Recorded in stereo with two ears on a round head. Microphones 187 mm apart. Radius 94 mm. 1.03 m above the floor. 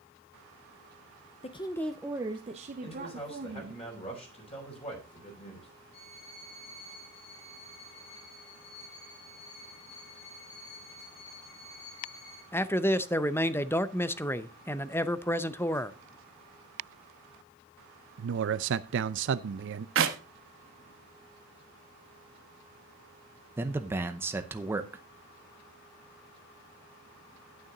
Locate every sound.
1.4 s a woman speaking: 30° left (ahead or behind), 0.8 m; by 3.8 s 55° right (ahead or behind), 1.7 m
2.8 s a man speaking: 30° left (ahead or behind), 4 m
5.9 s a violin: 70° left (ahead or behind), 5 m
12.5 s a man speaking: 10° left (ahead or behind), 0.5 m
18.2 s a man speaking: 60° right (ahead or behind), 0.5 m
19.9 s a clap: 65° right (ahead or behind), 1.2 m
23.6 s a man speaking: 10° right (ahead or behind), 0.8 m